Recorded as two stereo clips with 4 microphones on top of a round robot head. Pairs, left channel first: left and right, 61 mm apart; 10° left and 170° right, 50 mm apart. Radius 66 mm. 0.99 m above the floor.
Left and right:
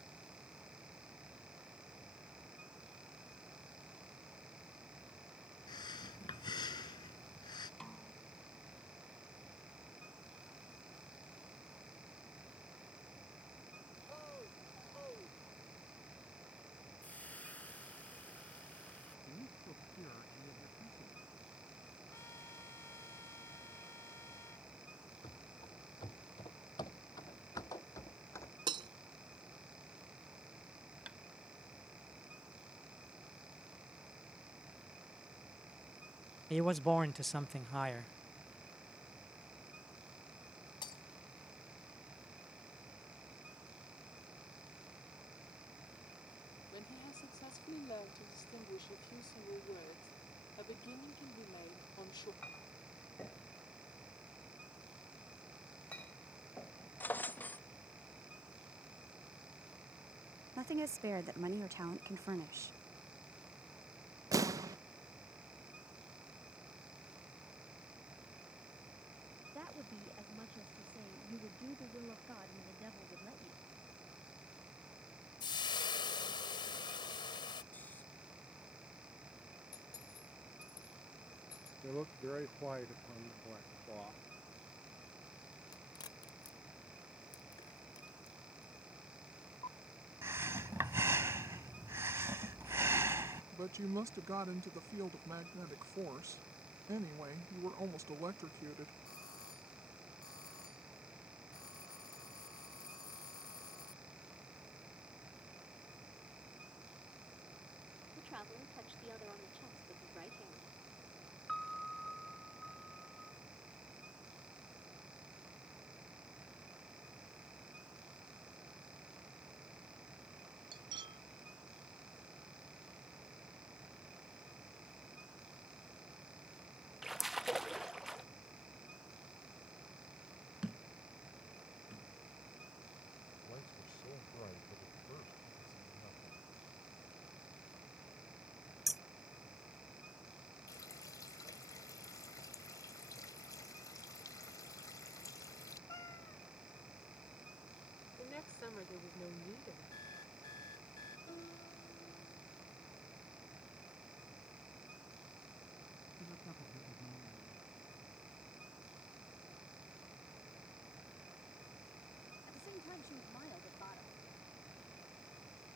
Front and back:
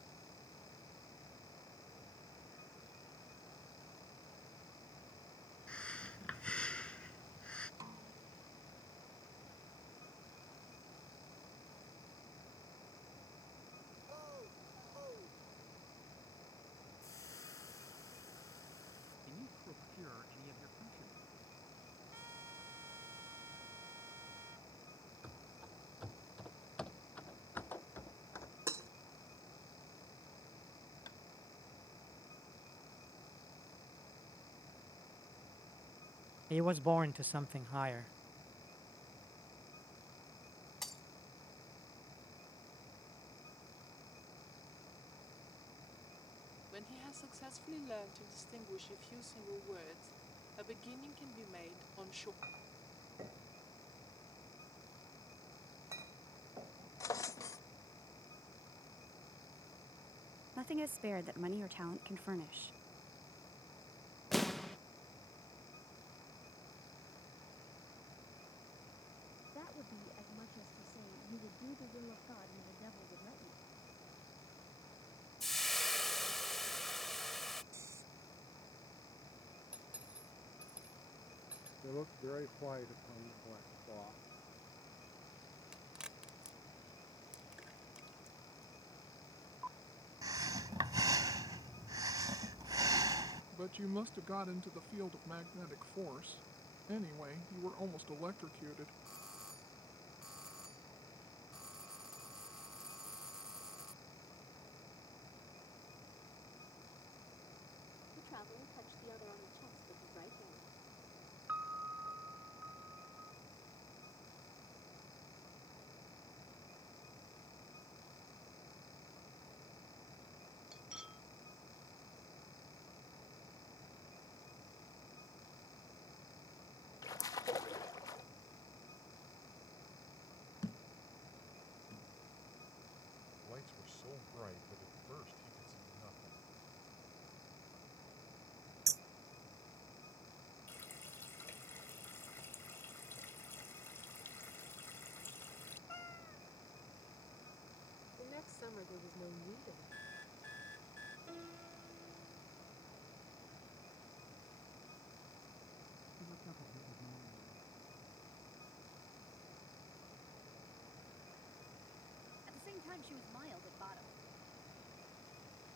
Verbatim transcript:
He was born to something higher. When he has successfully learned to distinguish a few single words, a beginning can be made on short. Nothing is spared that money or talent can furnish. That would be as much as to say you would do the will of God when the devil would let you. They look very white upon the black cloth. But you must have got into the field of magnetic force. Anyway, you were almost electrocuted. The traveler touched the other on the chest with his right hand. So bright that at first he could see nothing. The next summer there was no need of it. He looked up at her admiringly. At the same time, she was mild at bottom.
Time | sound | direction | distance
5.7 | breathing | 80° left | ?
7.8 | a snare drum | 175° left | ?
14.1 | a bird | 170° left | ?
17.0 | frying | 25° left | ?
19.3 | a man speaking | 135° left | ?
22.1 | a trumpet | 150° left | ?
25.2 | running footsteps | 135° left | ?
28.7 | breaking glass | 115° right | ?
31.1 | tapping | 20° right | ?
36.5 | a man speaking | 175° left | ?
40.8 | breaking glass | 95° left | ?
46.7 | a woman speaking | 100° left | ?
52.4 | a clink | 165° left | ?
57.0 | a drawer | 25° left | ?
60.6 | a woman speaking | 125° right | ?
64.3 | an explosion | 75° right | ?
69.5 | a woman speaking | 25° right | ?
75.4 | frying | 95° left | ?
77.7 | snoring | 160° left | ?
79.7 | cutlery clinking | 125° left | ?
81.8 | a man speaking | straight ahead | ?
85.7 | a crack | 115° left | ?
90.2 | breathing | 155° right | ?
93.5 | a woman speaking | 120° right | ?
99.0 | a doorbell | 110° left | ?
108.2 | a woman speaking | 15° right | ?
111.5 | a piano | 175° left | ?
120.7 | cutlery clinking | 90° right | ?
127.0 | a splash | 5° right | ?
130.6 | a thud | 10° right | ?
133.4 | a man speaking | 100° left | ?
138.9 | hammering | straight behind | ?
140.7 | a running tap | 55° left | ?
145.9 | a cat meowing | 50° left | ?
148.1 | a woman speaking | 15° left | ?
149.9 | an alarm clock | 65° left | ?
151.3 | a piano | 135° left | ?
156.2 | a man speaking | 25° left | ?
162.5 | a woman speaking | 135° left | ?